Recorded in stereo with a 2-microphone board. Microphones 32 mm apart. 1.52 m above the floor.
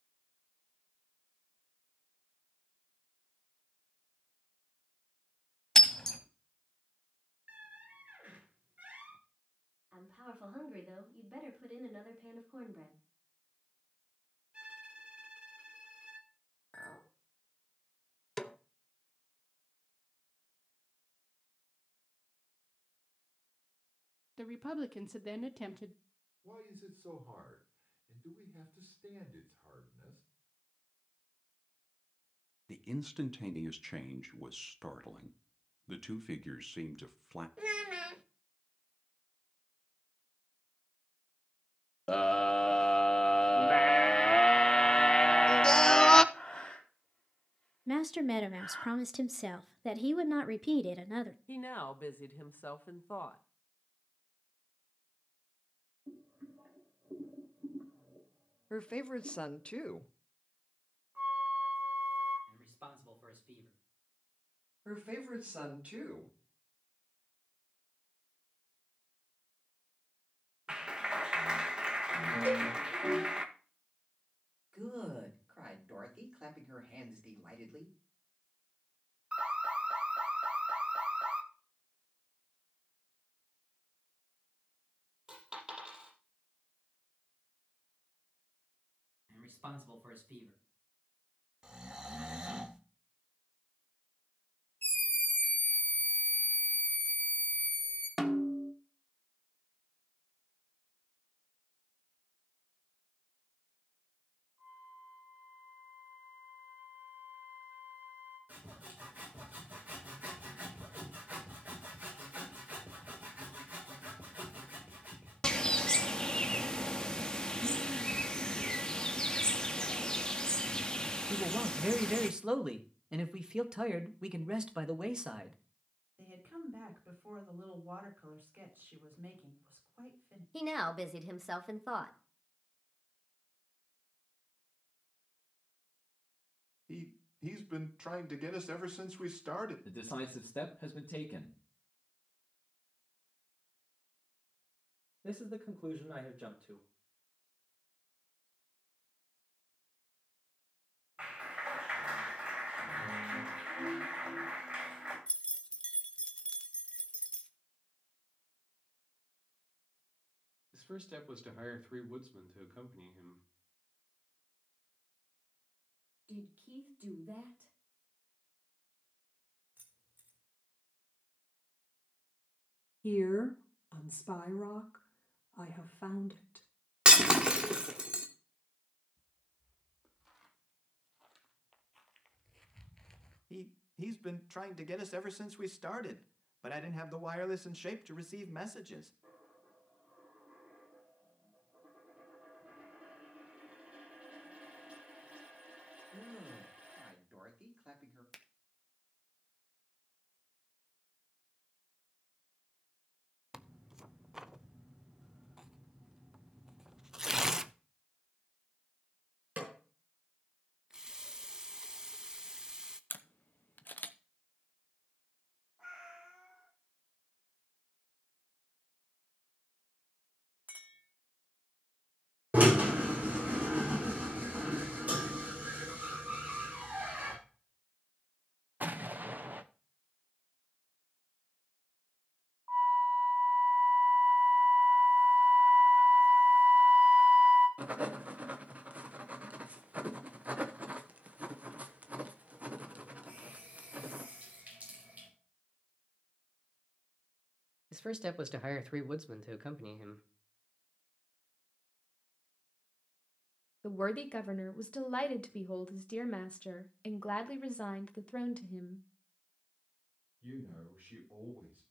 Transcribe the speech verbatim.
I'm powerful hungry, though. You'd better put in another pan of cornbread. The Republicans had then attempted. Why is it so hard? And do we have to stand its hardness? The instantaneous change was startling. The two figures seemed to flat. Master Meadowmouse promised himself that he would not repeat it another. He now busied himself in thought. Her favorite son, too. And responsible for his fever. Her favorite son, too. Good, cried Dorothy, clapping her hands delightedly. And responsible for his fever. We will walk very, very slowly, and if we feel tired, we can rest by the wayside. They had come back before the little watercolor sketch she was making was quite finished. He now busied himself in thought. He, he's been trying to get us ever since we started. The decisive step has been taken. This is the conclusion I have jumped to. His first step was to hire three woodsmen to accompany him. Did Keith do that? Here, on Spy Rock, I have found it. He, he's been trying to get us ever since we started, but I didn't have the wireless in shape to receive messages. Good, cried Dorothy, clapping her. His first step was to hire three woodsmen to accompany him. The worthy governor was delighted to behold his dear master, and gladly resigned the throne to him. You know, she always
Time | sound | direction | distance
5.8 | breaking glass | 15° left (ahead or behind) | 2.0 m
7.5 | a squeak | 55° right (ahead or behind) | 3 m
9.9 | a woman speaking | 35° right (ahead or behind) | 4 m
14.5 | a violin | 35° right (ahead or behind) | 3.5 m
16.7 | a clink | 50° left (ahead or behind) | 2 m
18.4 | a snare drum | 10° left (ahead or behind) | 0.7 m
24.4 | a woman speaking | centre (ahead or behind) | 0.7 m
26.4 | a man speaking | 85° right | 4.5 m
32.7 | a man speaking | 5° right (ahead or behind) | 0.9 m
37.6 | a child speaking | 35° right (ahead or behind) | 0.9 m
42.1 | a scream | 20° left (ahead or behind) | 0.9 m
46.3 | breathing | 30° left (ahead or behind) | 2.5 m
47.9 | a woman speaking | 5° right (ahead or behind) | 0.6 m
51.5 | a woman speaking | 70° left (ahead or behind) | 1.1 m
56.1 | boiling | 65° right (ahead or behind) | 4.5 m
58.7 | a woman speaking | 30° left (ahead or behind) | 0.6 m
61.1 | a flute | 70° right (ahead or behind) | 4.5 m
62.5 | a man speaking | 60° right (ahead or behind) | 6 m
64.8 | a woman speaking | 40° right (ahead or behind) | 7 m
70.7 | a clap | 25° right (ahead or behind) | 1.6 m
72.5 | a cowbell | 75° right (ahead or behind) | 3.5 m
74.7 | a man speaking | 30° right (ahead or behind) | 5 m
79.3 | an alarm | 35° right (ahead or behind) | 1.7 m
85.3 | a dropped coin | 25° right (ahead or behind) | 5 m
89.3 | a man speaking | 75° right (ahead or behind) | 6.5 m
91.6 | snoring | 25° right (ahead or behind) | 1.4 m
94.8 | a scream | 75° left (ahead or behind) | 1.6 m
98.2 | a snare drum | 10° right (ahead or behind) | 1.2 m
104.6 | a flute | 60° right (ahead or behind) | 4.5 m
108.5 | sawing | 60° right (ahead or behind) | 7 m
115.4 | a bird | 25° left (ahead or behind) | 1.2 m
121.3 | a man speaking | 25° right (ahead or behind) | 1.6 m
126.2 | a woman speaking | 85° right | 5 m
130.5 | a woman speaking | 10° right (ahead or behind) | 1.5 m
136.9 | a man speaking | 30° right (ahead or behind) | 3 m
139.8 | a man speaking | 80° left | 2 m
145.2 | a man speaking | 45° right (ahead or behind) | 2.5 m
151.2 | a clap | 35° right (ahead or behind) | 6 m
155.3 | keys jangling | 30° left (ahead or behind) | 0.9 m
160.7 | a man speaking | 35° right (ahead or behind) | 3 m
166.3 | a woman speaking | 65° right (ahead or behind) | 4.5 m
169.8 | keys jangling | 80° right | 3.5 m
173.0 | a woman speaking | 75° left (ahead or behind) | 2.5 m
177.1 | breaking glass | 30° right (ahead or behind) | 1.8 m
179.2 | footsteps | 10° right (ahead or behind) | 4.5 m
183.5 | a man speaking | 10° right (ahead or behind) | 1.7 m
189.2 | a dropped coin | 40° right (ahead or behind) | 8.5 m
196.1 | a man speaking | 30° right (ahead or behind) | 3.5 m
198.3 | a finger snap | 10° left (ahead or behind) | 1.1 m
203.5 | tearing paper | 15° right (ahead or behind) | 0.6 m
209.6 | a snare drum | 50° right (ahead or behind) | 4.5 m
210.9 | a running tap | 25° right (ahead or behind) | 0.7 m
213.1 | a camera shutter | 75° left (ahead or behind) | 0.7 m
215.8 | a cat meowing | 25° right (ahead or behind) | 3.5 m
220.7 | a clink | 80° right | 3 m
222.5 | a drill | 55° right (ahead or behind) | 6.5 m
228.8 | an explosion | 65° right (ahead or behind) | 0.8 m
232.7 | a flute | 55° right (ahead or behind) | 2.5 m
237.8 | writing | 50° right (ahead or behind) | 1.1 m
243.3 | a running tap | 50° right (ahead or behind) | 4.5 m
247.9 | a man speaking | 25° right (ahead or behind) | 1.1 m
253.8 | a woman speaking | 40° left (ahead or behind) | 1.5 m
260.4 | a man speaking | 65° right (ahead or behind) | 8 m